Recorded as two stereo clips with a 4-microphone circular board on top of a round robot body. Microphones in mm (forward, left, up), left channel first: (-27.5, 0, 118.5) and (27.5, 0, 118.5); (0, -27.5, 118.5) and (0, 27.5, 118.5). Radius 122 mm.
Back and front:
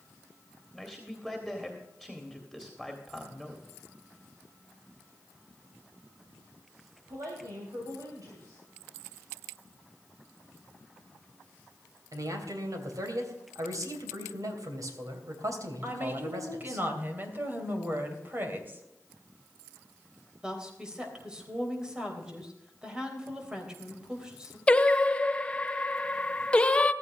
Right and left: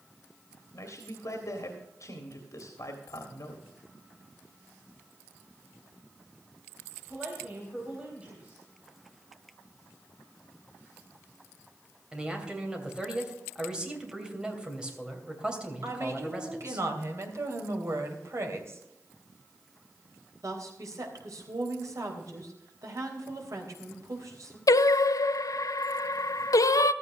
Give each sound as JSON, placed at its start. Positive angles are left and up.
{"t": 0.7, "sound": "a man speaking", "azimuth_deg": -85, "distance_m": 2.0}
{"t": 7.1, "sound": "a woman speaking", "azimuth_deg": 20, "distance_m": 3.0}
{"t": 12.1, "sound": "a man speaking", "azimuth_deg": 15, "distance_m": 3.0}
{"t": 15.8, "sound": "a woman speaking", "azimuth_deg": 55, "distance_m": 3.0}
{"t": 20.4, "sound": "a woman speaking", "azimuth_deg": 75, "distance_m": 3.5}
{"t": 24.7, "sound": "singing", "azimuth_deg": -110, "distance_m": 0.5}